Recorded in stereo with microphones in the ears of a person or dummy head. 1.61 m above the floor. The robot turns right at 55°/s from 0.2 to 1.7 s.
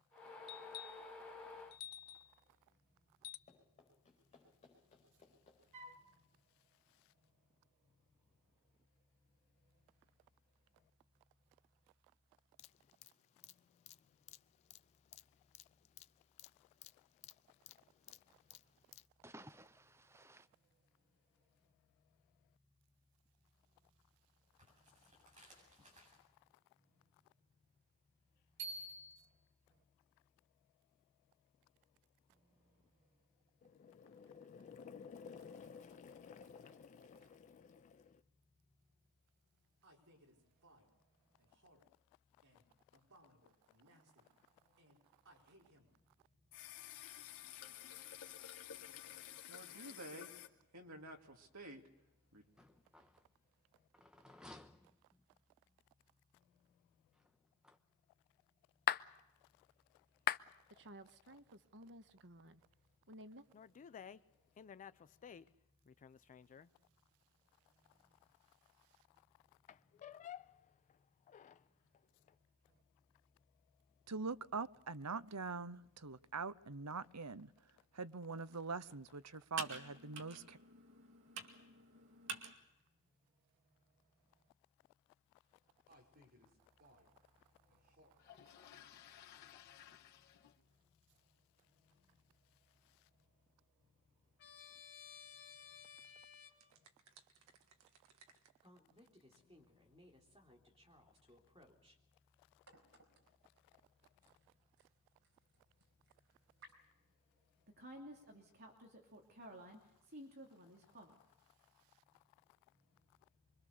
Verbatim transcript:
I think it is vile and horrible and abominable and nasty, and I hate him. Now do they, in their natural state, re- The child's strength was almost gone. When they met, nor do they, in their natural state, returned the stranger. To look up and not down, to look out and not in, had been one of the lessons which her father had been most ca- I think it is vile. Aunt lifted his finger and made a sign to Charles to approach. The kindness of his captors at Fort Caroline seemed to have won his heart.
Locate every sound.
0.5 s a bell: 30° left (ahead or behind), 0.8 m; by 3.4 s 65° left (ahead or behind), 0.8 m
3.5 s running footsteps: 30° left (ahead or behind), 10 m
5.7 s a flute: 45° right (ahead or behind), 2 m
12.6 s dripping: 35° left (ahead or behind), 0.5 m
19.2 s a splash: 15° right (ahead or behind), 0.6 m
24.6 s tearing paper: 25° right (ahead or behind), 8.5 m
28.6 s a bicycle bell: 75° right (ahead or behind), 4 m
33.6 s boiling: 40° left (ahead or behind), 0.9 m
39.8 s a man speaking: 75° right (ahead or behind), 5.5 m
46.5 s a running tap: 75° left (ahead or behind), 2 m
49.5 s a man speaking: 75° right (ahead or behind), 2.5 m
52.6 s a rattle: 5° right (ahead or behind), 1.0 m
58.9 s a clap: 45° left (ahead or behind), 0.6 m
60.7 s a woman speaking: 60° right (ahead or behind), 1.2 m
63.5 s a man speaking: 35° left (ahead or behind), 0.8 m
69.7 s a squeak: 35° left (ahead or behind), 0.6 m
74.1 s a woman speaking: 85° right, 0.7 m
79.6 s typing on a keyboard: 60° right (ahead or behind), 2 m
85.9 s a man speaking: 45° right (ahead or behind), 6 m
88.2 s a toilet flushing: 50° left (ahead or behind), 2 m
94.4 s a trumpet: 55° left (ahead or behind), 3.5 m
96.6 s a finger snap: 75° right (ahead or behind), 1.9 m
98.6 s a woman speaking: 25° right (ahead or behind), 3.5 m
102.7 s a crack: 70° right (ahead or behind), 4.5 m
107.7 s a woman speaking: 50° right (ahead or behind), 3 m